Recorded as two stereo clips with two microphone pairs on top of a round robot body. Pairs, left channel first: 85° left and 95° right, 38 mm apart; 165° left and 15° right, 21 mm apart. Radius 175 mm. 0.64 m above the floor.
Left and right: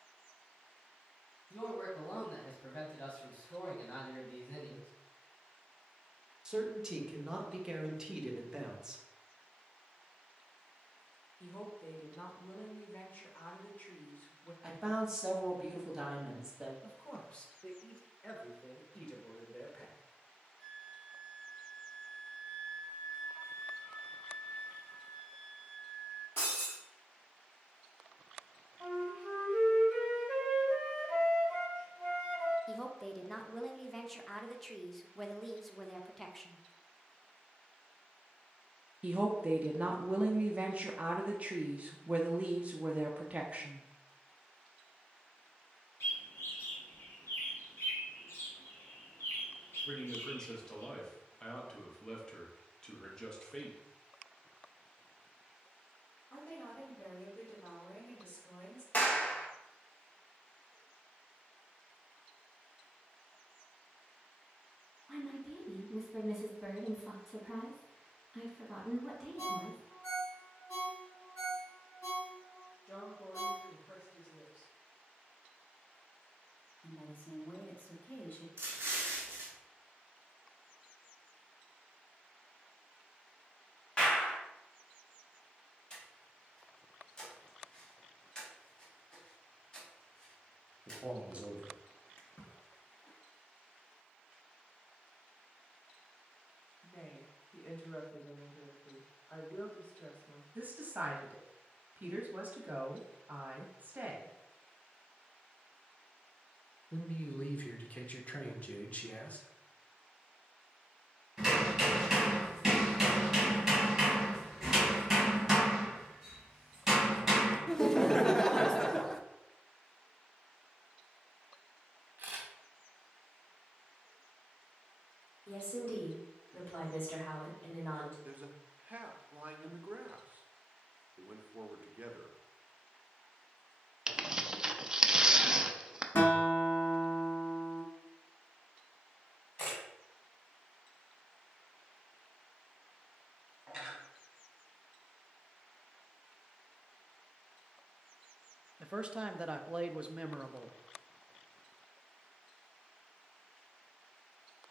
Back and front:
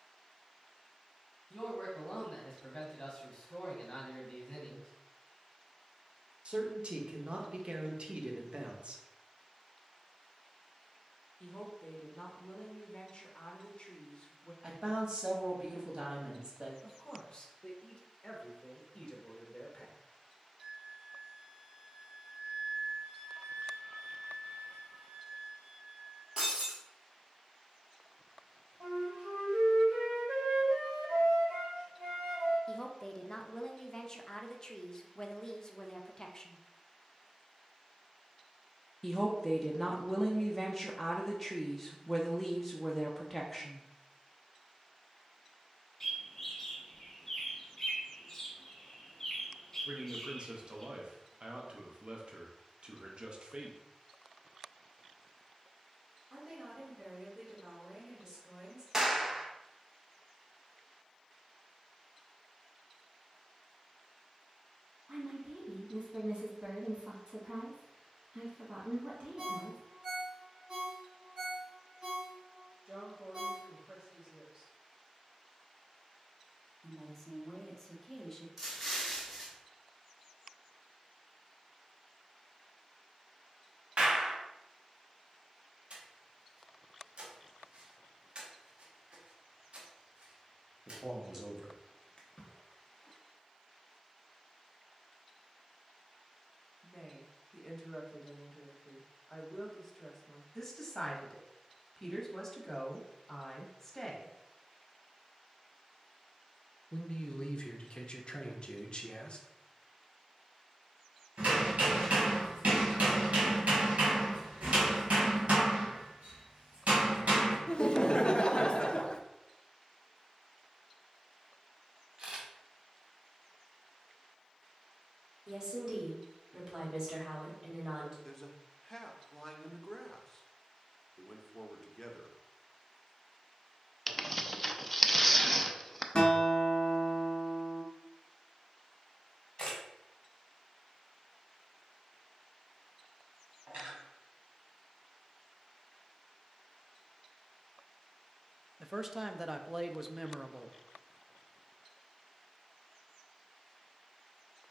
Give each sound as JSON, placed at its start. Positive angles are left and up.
{"t": 1.5, "sound": "a man speaking", "azimuth_deg": 130, "distance_m": 1.5}
{"t": 6.5, "sound": "a man speaking", "azimuth_deg": -35, "distance_m": 0.9}
{"t": 11.4, "sound": "a woman speaking", "azimuth_deg": 130, "distance_m": 1.0}
{"t": 14.6, "sound": "a woman speaking", "azimuth_deg": -35, "distance_m": 1.4}
{"t": 16.8, "sound": "a man speaking", "azimuth_deg": 140, "distance_m": 1.1}
{"t": 20.6, "sound": "a flute", "azimuth_deg": 10, "distance_m": 1.4}
{"t": 26.4, "sound": "breaking glass", "azimuth_deg": 45, "distance_m": 1.3}
{"t": 28.8, "sound": "a flute", "azimuth_deg": 0, "distance_m": 1.9}
{"t": 32.7, "sound": "a woman speaking", "azimuth_deg": -165, "distance_m": 0.7}
{"t": 39.0, "sound": "a woman speaking", "azimuth_deg": -105, "distance_m": 0.6}
{"t": 46.0, "sound": "a bird", "azimuth_deg": 90, "distance_m": 0.6}
{"t": 49.9, "sound": "a man speaking", "azimuth_deg": 5, "distance_m": 0.8}
{"t": 56.3, "sound": "a woman speaking", "azimuth_deg": 35, "distance_m": 1.9}
{"t": 58.9, "sound": "a clap", "azimuth_deg": 40, "distance_m": 1.1}
{"t": 65.1, "sound": "a woman speaking", "azimuth_deg": -10, "distance_m": 2.0}
{"t": 69.4, "sound": "a ringtone", "azimuth_deg": 40, "distance_m": 1.5}
{"t": 72.8, "sound": "a woman speaking", "azimuth_deg": 40, "distance_m": 1.4}
{"t": 76.8, "sound": "a woman speaking", "azimuth_deg": 85, "distance_m": 1.2}
{"t": 78.6, "sound": "an explosion", "azimuth_deg": -105, "distance_m": 0.6}
{"t": 84.0, "sound": "a clap", "azimuth_deg": 15, "distance_m": 1.3}
{"t": 85.9, "sound": "breathing", "azimuth_deg": 10, "distance_m": 1.2}
{"t": 90.9, "sound": "a man speaking", "azimuth_deg": -75, "distance_m": 1.2}
{"t": 92.2, "sound": "a splash", "azimuth_deg": 115, "distance_m": 0.6}
{"t": 96.8, "sound": "a woman speaking", "azimuth_deg": 100, "distance_m": 1.1}
{"t": 100.5, "sound": "a woman speaking", "azimuth_deg": -110, "distance_m": 1.2}
{"t": 106.9, "sound": "a man speaking", "azimuth_deg": 135, "distance_m": 0.9}
{"t": 111.4, "sound": "hammering", "azimuth_deg": -10, "distance_m": 1.6}
{"t": 117.7, "sound": "laughter", "azimuth_deg": 175, "distance_m": 0.6}
{"t": 122.2, "sound": "a camera shutter", "azimuth_deg": -60, "distance_m": 0.6}
{"t": 125.5, "sound": "a woman speaking", "azimuth_deg": 45, "distance_m": 1.6}
{"t": 128.2, "sound": "a man speaking", "azimuth_deg": -120, "distance_m": 0.7}
{"t": 134.1, "sound": "tearing paper", "azimuth_deg": -105, "distance_m": 0.5}
{"t": 136.2, "sound": "a guitar", "azimuth_deg": 110, "distance_m": 0.7}
{"t": 139.6, "sound": "a camera shutter", "azimuth_deg": 110, "distance_m": 1.1}
{"t": 143.7, "sound": "cutlery clinking", "azimuth_deg": -20, "distance_m": 1.4}
{"t": 148.8, "sound": "a man speaking", "azimuth_deg": -75, "distance_m": 0.5}